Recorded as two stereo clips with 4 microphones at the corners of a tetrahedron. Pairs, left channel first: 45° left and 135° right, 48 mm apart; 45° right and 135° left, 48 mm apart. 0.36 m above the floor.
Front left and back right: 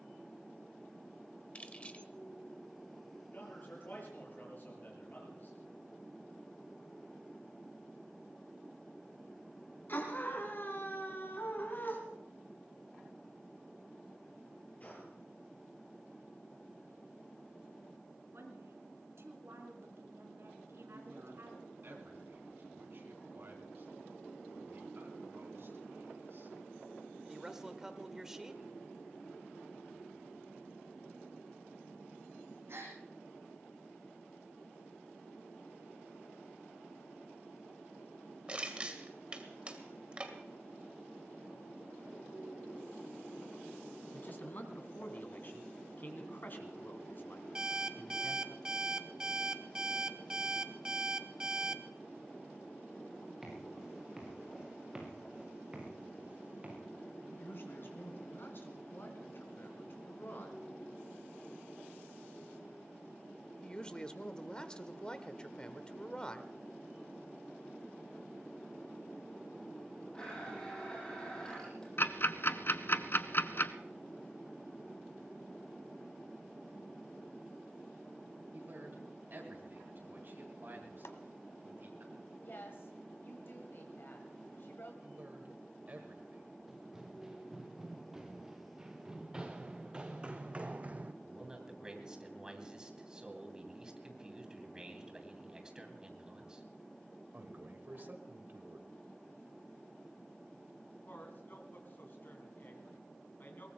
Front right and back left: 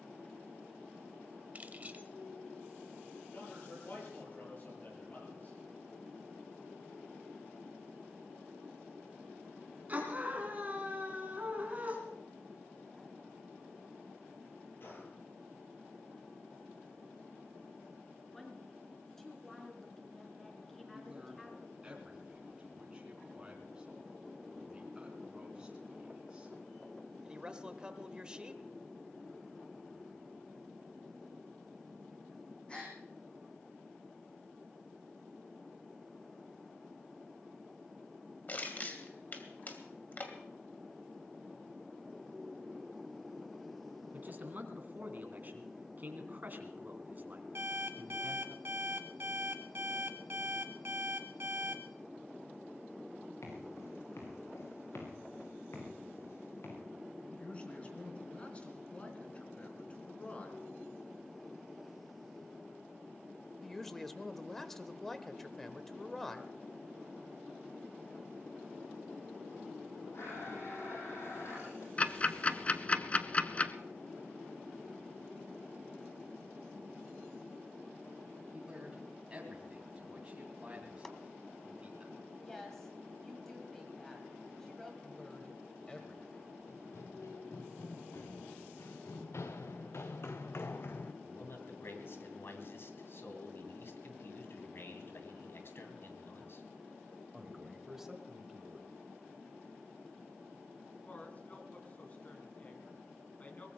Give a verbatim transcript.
Numbers are twice more troublesome than their mothers. When two wild-looking young men came out of the cabin. Everything to which he applied himself with the utmost ease. You rustle a couple of your sheep? Just a month before the election came the crushing blow of his life in the death of... Usually it's one of the last of the Blackacre family to arrive. Usually it's one of the last of the Blackacre family to arrive. Everything to which she applied himself with the... Yes, you do think that. She wrote the word everything. Will not the bravest and wisest soul be least confused or deranged by any external influence? I'm going for a septum tour. Mark, don't look so stern and angry. I know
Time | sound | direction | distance
1.6 | keys jangling | 95° left | 1.1 m
3.3 | a man speaking | straight ahead | 7 m
9.9 | a scream | 85° left | 3 m
14.8 | a gunshot | 10° right | 6.5 m
18.3 | a woman speaking | 130° right | 3.5 m
20.9 | a man speaking | 155° right | 3 m
27.2 | a man speaking | 160° left | 1.2 m
32.7 | a gasp | 115° right | 4.5 m
38.5 | crushing | 80° right | 2 m
44.1 | a man speaking | 85° left | 2.5 m
47.5 | an alarm clock | 155° left | 1.4 m
53.4 | footsteps | 55° right | 7 m
57.3 | a man speaking | 15° left | 4 m
63.6 | a man speaking | 25° left | 1.0 m
70.1 | a blender | 25° right | 8.5 m
72.0 | ticking | 15° left | 0.7 m
78.5 | a man speaking | 160° right | 3 m
81.0 | chopping | 35° left | 1.2 m
82.4 | a woman speaking | 30° left | 2 m
85.0 | a man speaking | 110° right | 1.8 m
86.7 | running footsteps | 55° right | 3 m
91.2 | a man speaking | 65° right | 2.5 m
97.3 | a man speaking | 150° right | 1.8 m
101.0 | a woman speaking | 5° left | 3 m